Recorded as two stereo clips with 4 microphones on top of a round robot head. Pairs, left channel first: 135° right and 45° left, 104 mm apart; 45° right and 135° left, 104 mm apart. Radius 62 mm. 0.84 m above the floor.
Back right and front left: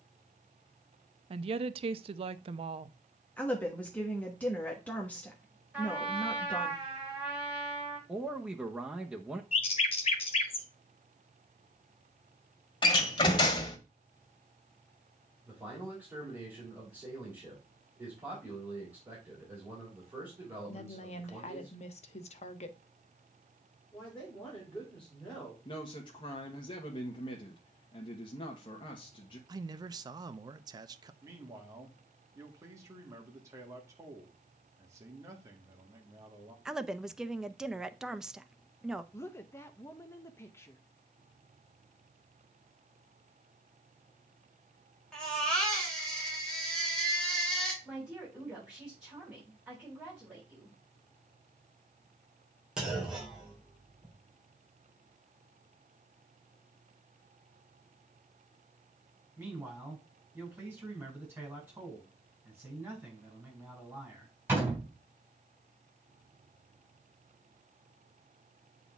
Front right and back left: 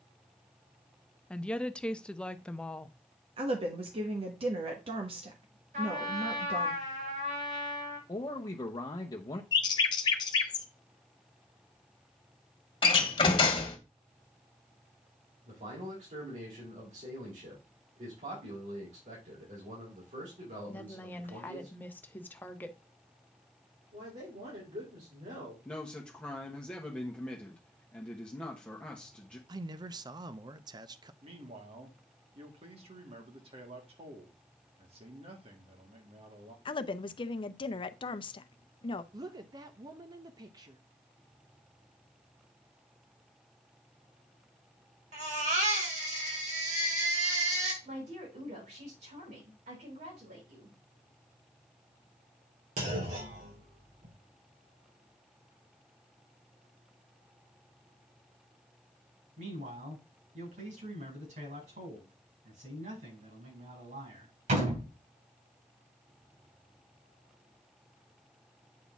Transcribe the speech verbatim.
And yet it tasted like them all. Alabin was giving a dinner at Darmstadt. No, not Darm. Or we've arrived at one... The final extermination of the sailing ship is popularly expected as one of the first developments Ned Land of the twentieth... had missed his target. Why, they wanted goodness no. No such crime has ever been committed, and it is not for us to ju- I never saw a more attached co- Meanwhile, you'll please to remember the tale I've told, and say nothing that'll make me out a lot. Alabin was giving a dinner at Darmstadt. No. Look at that woman in the picture. My dear Udo, she's charming. I congratulate you. Meanwhile, you'll please to remember the tale I've told, and say nothing that'll make me out a liar.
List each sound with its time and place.
1.3 s a woman speaking: 35° left, 0.6 m
3.4 s a woman speaking: 150° left, 1.2 m
5.7 s a trumpet: 125° left, 7 m
8.1 s a man speaking: 25° right, 0.8 m
9.5 s a bird: 95° right, 1.0 m
12.8 s a door slam: 90° right, 1.6 m
15.4 s a man speaking: 120° left, 4 m
20.7 s a woman speaking: 120° right, 1.1 m
23.9 s a man speaking: 145° left, 3 m
25.6 s a man speaking: 125° right, 1.3 m
29.5 s a man speaking: 90° left, 0.6 m
31.2 s a man speaking: 105° left, 2 m
36.6 s a woman speaking: 35° right, 0.6 m
39.1 s a woman speaking: 170° left, 0.8 m
45.1 s a baby crying: 145° left, 3 m
47.8 s a woman speaking: 125° left, 6 m
52.8 s a clunk: 130° left, 3.5 m
59.4 s a man speaking: 120° left, 6 m
64.5 s a door slam: 120° left, 5.5 m